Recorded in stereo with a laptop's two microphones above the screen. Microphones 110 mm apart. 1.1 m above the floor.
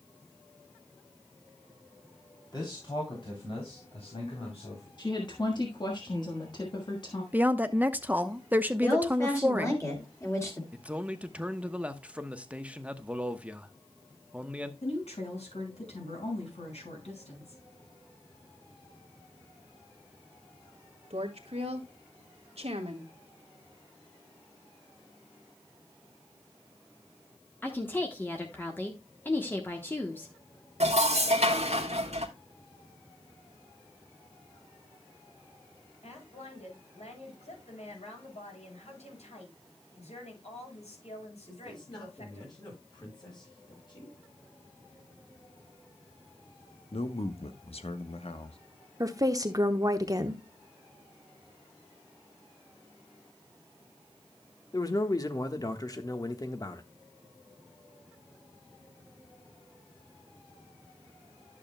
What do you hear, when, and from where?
2.5 s a man speaking: 40° left (ahead or behind), 3 m; by 4.9 s 70° left (ahead or behind), 3.5 m
5.0 s a woman speaking: 40° left (ahead or behind), 1.5 m
7.3 s a woman speaking: 15° right (ahead or behind), 0.8 m
8.8 s a woman speaking: 25° left (ahead or behind), 2.5 m
10.7 s a man speaking: 10° right (ahead or behind), 1.0 m
14.8 s a woman speaking: 75° left (ahead or behind), 6.5 m
21.1 s a woman speaking: 70° right (ahead or behind), 1.8 m
27.6 s a woman speaking: 20° left (ahead or behind), 1.0 m
30.8 s dishes clattering: 75° right (ahead or behind), 1.3 m
36.0 s a woman speaking: 80° left, 7 m
41.5 s a man speaking: 45° left (ahead or behind), 7.5 m
46.9 s a man speaking: 65° left (ahead or behind), 1.1 m
49.0 s a woman speaking: 35° right (ahead or behind), 0.8 m
54.7 s a man speaking: 35° left (ahead or behind), 1.3 m